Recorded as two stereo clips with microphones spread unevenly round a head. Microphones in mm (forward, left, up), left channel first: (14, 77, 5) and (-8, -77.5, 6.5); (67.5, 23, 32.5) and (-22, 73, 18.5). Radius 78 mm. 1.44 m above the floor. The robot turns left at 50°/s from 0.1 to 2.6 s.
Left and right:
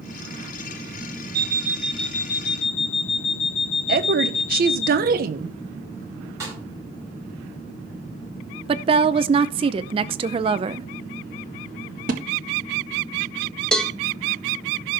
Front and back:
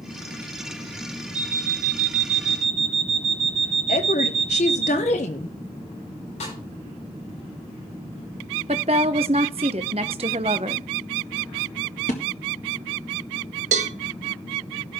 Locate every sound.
1.3 s an alarm clock: 165° right, 3.5 m; by 4.9 s 135° left, 3.5 m
3.9 s a woman speaking: 65° right, 1.2 m
6.4 s a snare drum: 25° right, 8.5 m
8.7 s a woman speaking: 155° right, 0.6 m
12.1 s a splash: 60° right, 1.6 m
13.7 s a cowbell: 170° left, 0.9 m